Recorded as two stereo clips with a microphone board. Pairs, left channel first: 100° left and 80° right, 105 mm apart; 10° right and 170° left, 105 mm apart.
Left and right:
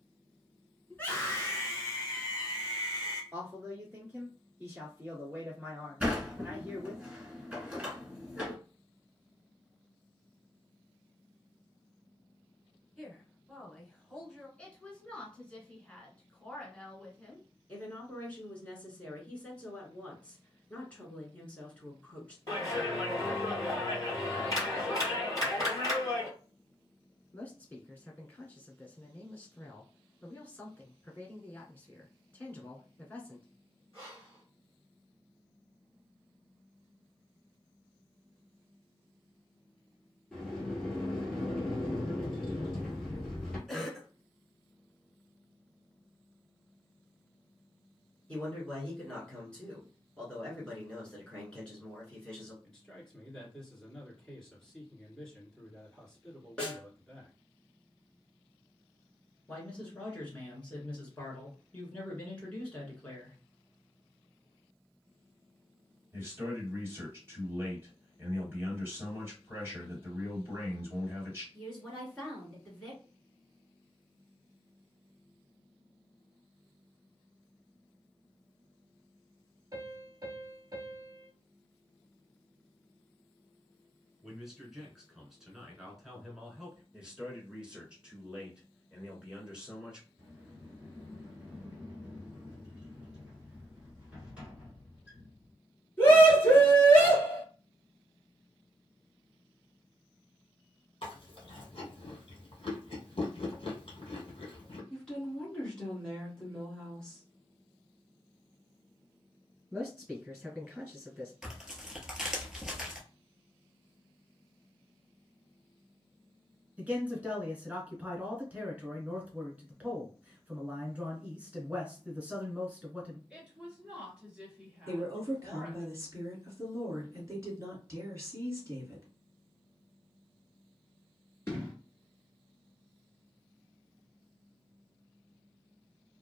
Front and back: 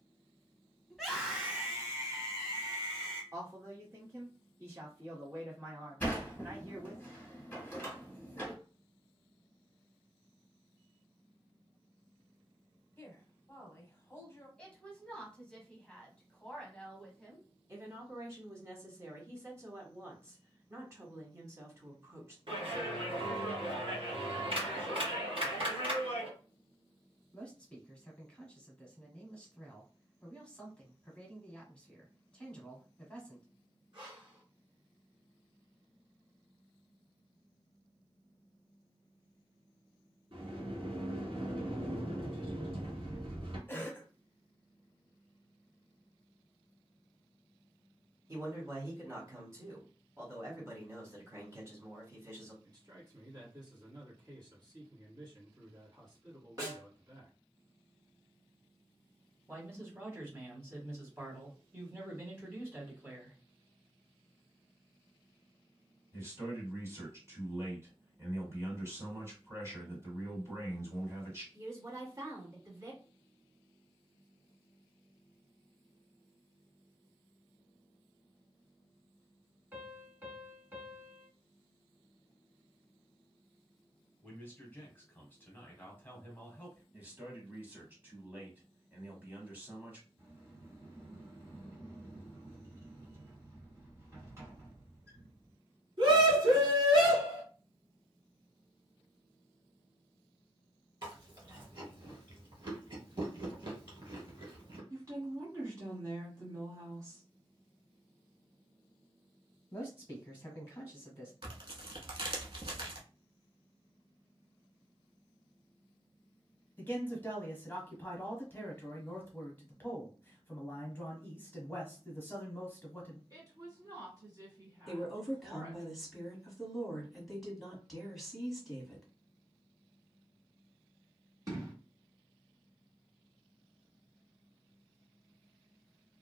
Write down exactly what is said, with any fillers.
Awful though you think him, he shall feel the weight of my arm, and I herewith... Here, Polly, hold your... It was not as if he had Coronel with him. If an operation was necessary, he said so at once, not troubling himself to approach the... Most speakers have been conscious of this in a nameless thrill, a real something pervading the atmosphere, tangible, evanescent. He wondered why he could not come too, although everybody knows that a crane catches more if he fishes a... It strikes me that this is another case of seeking admission through that hospitable window at the back. Why, Missus Rogers, ma'am, said Missus Bartle. You've never been introduced, I declare. They started research too late, and they'll be under so much pressure that the real brains won't have a ch- Here's what I found at the Vic... When Mister Jenks comes tonight, I'll tell him I'll help. They started research too late, and they'll be under so much... You've done wonders down there at the Mill House. Most speakers have been conscious of this. The Gens of Delius had occupied all the territory northward to the pole, from a line drawn east and west through the southernmost of what had... It was not as if he had... They were overcome by the Spirit of the Lord, and they did not dare seize David.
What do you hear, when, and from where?
0.9 s a scream: 80° left, 1.3 m; by 3.2 s 145° left, 2 m
3.3 s a man speaking: 150° right, 1.3 m
6.0 s a sliding door: 35° right, 1.6 m
13.0 s a woman speaking: 10° left, 1.0 m
14.6 s a woman speaking: 45° left, 1.0 m
17.7 s a woman speaking: 160° left, 1.1 m
22.5 s a clap: 150° left, 2.0 m
27.3 s a man speaking: 50° left, 1.1 m
33.9 s breathing: 150° left, 1.7 m
40.3 s a sliding door: straight behind, 1.4 m
43.7 s a cough: 15° left, 1.0 m
48.3 s a man speaking: 165° left, 1.3 m
52.6 s a man speaking: straight behind, 1.6 m
56.6 s a snare drum: 170° left, 1.6 m
59.5 s a man speaking: 160° left, 1.3 m
66.1 s a man speaking: 140° right, 1.8 m
71.5 s a woman speaking: 175° left, 1.7 m
79.7 s a piano: 120° right, 1.0 m
84.2 s a man speaking: straight ahead, 1.1 m
86.9 s a man speaking: 140° right, 1.1 m
90.2 s a sliding door: 150° right, 1.8 m
96.0 s a scream: 165° left, 1.8 m
101.0 s chewing: 130° left, 1.6 m
104.9 s a woman speaking: 175° left, 1.3 m
109.7 s a man speaking: 15° right, 1.2 m
111.4 s tearing paper: 165° right, 0.8 m
116.8 s a man speaking: 30° right, 1.1 m
123.3 s a woman speaking: 155° right, 1.7 m
124.9 s a woman speaking: 100° right, 1.4 m
131.5 s an explosion: 150° left, 2 m